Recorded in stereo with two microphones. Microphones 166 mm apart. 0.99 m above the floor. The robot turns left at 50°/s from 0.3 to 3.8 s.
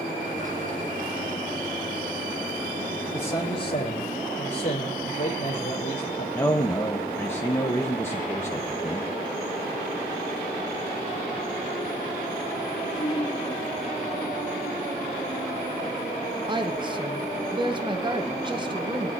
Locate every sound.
3.1 s a man speaking: 165° left, 2.5 m; by 6.2 s 130° left, 2.5 m
6.3 s a man speaking: 15° left (ahead or behind), 1.0 m
12.9 s a woman speaking: 40° left (ahead or behind), 1.1 m
16.5 s a woman speaking: 30° right (ahead or behind), 1.1 m